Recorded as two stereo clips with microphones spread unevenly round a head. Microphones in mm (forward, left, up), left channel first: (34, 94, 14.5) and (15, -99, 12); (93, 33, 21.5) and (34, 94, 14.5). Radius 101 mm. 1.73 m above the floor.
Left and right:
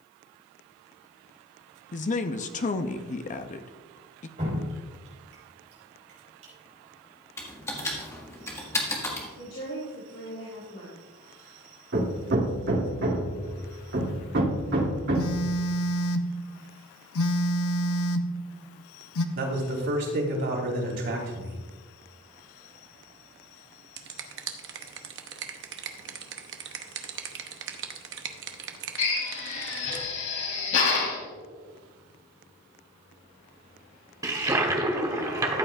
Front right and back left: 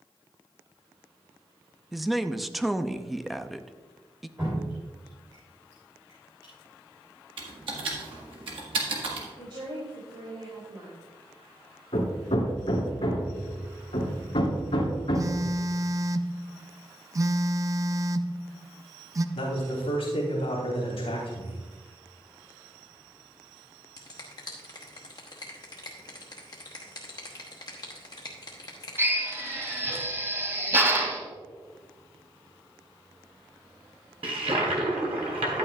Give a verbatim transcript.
His name is Tony, he added. He That was the first thing about her that attracted me.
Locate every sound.
1.9 s a woman speaking: 40° left, 0.6 m
4.4 s dripping: 155° right, 5 m
7.4 s typing on a keyboard: 160° left, 1.6 m
9.4 s a woman speaking: 115° left, 3.5 m
11.9 s hammering: 65° right, 2.5 m
15.2 s a phone buzzing: 80° left, 0.7 m
19.4 s a man speaking: 70° right, 3.5 m
24.0 s a finger snap: 95° right, 0.9 m
29.0 s a drill: 70° left, 3 m
34.2 s a toilet flushing: 170° right, 1.2 m